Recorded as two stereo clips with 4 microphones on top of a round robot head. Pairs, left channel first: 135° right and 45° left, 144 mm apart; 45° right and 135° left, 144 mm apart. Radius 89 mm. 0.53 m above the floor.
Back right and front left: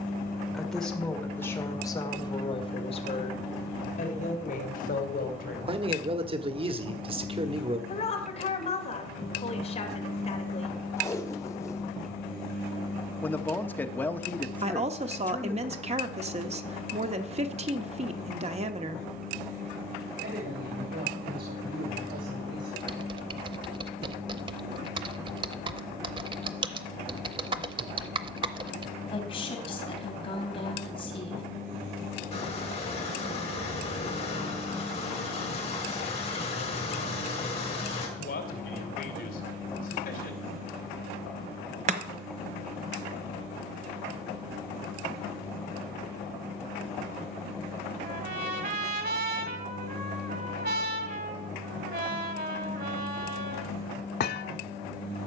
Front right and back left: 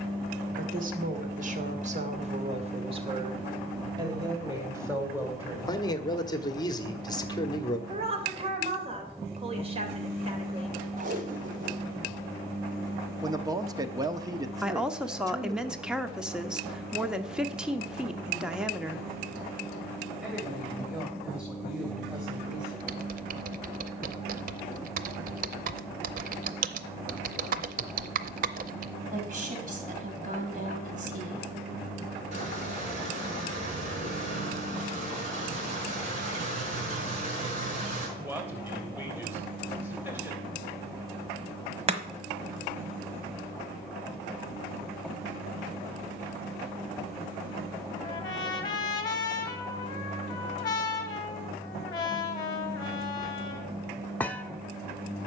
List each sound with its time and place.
0.5 s a woman speaking: 135° left, 2.5 m; by 5.6 s 145° right, 3.5 m
5.7 s a man speaking: 10° left, 1.2 m
7.9 s a woman speaking: straight behind, 2.5 m
11.0 s tape being pulled: 155° left, 1.4 m
13.2 s a man speaking: 160° left, 1.0 m
14.6 s a woman speaking: 55° left, 1.2 m
20.2 s a woman speaking: 50° left, 3 m
22.8 s typing on a keyboard: 105° left, 0.6 m
29.1 s a woman speaking: 170° left, 3 m
32.3 s a squeak: 175° left, 5 m
38.2 s a man speaking: 150° right, 3 m
41.9 s chopping: 85° left, 1.3 m
48.0 s a trumpet: 20° left, 1.9 m
54.2 s a thud: 125° right, 0.7 m